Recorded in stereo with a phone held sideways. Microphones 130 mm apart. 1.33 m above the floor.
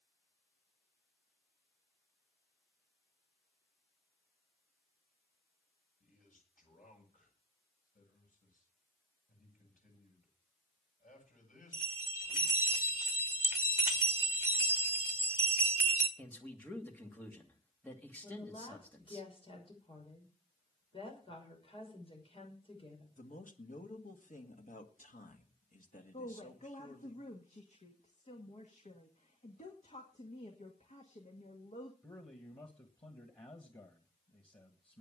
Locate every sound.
6.0 s a man speaking: 85° left, 9.5 m
11.7 s a bell: 15° right (ahead or behind), 1.7 m
16.2 s a man speaking: 15° left (ahead or behind), 2.5 m
18.2 s a woman speaking: 45° left (ahead or behind), 6 m
23.2 s a man speaking: 75° left (ahead or behind), 1.9 m
26.1 s a woman speaking: 60° left (ahead or behind), 1.9 m
32.0 s a man speaking: 40° left (ahead or behind), 1.7 m